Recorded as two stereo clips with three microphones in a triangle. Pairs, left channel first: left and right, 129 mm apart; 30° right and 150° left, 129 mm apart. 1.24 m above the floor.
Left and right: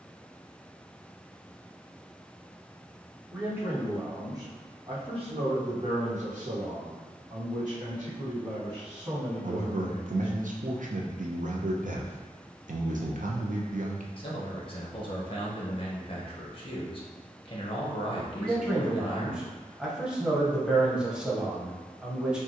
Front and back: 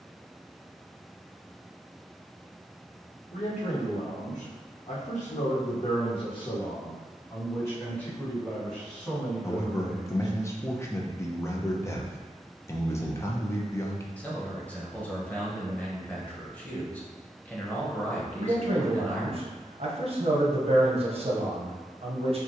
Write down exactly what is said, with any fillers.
Re-entering the lounge, I first noted the bearings of Ceylon, on which antiquity lavished so many However, the man is fortunately rather deaf, and he was entirely preoccupied. Some of our examples are found in the manufacture of shoes, and in all varieties. Re-entering the lounge, I first noted the bearings of Ceylon, on which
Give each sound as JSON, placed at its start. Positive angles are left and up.
{"t": 3.3, "sound": "a man speaking", "azimuth_deg": -10, "distance_m": 1.7}
{"t": 9.4, "sound": "a man speaking", "azimuth_deg": -100, "distance_m": 0.7}
{"t": 14.2, "sound": "a man speaking", "azimuth_deg": 45, "distance_m": 1.1}
{"t": 18.4, "sound": "a man speaking", "azimuth_deg": -175, "distance_m": 1.0}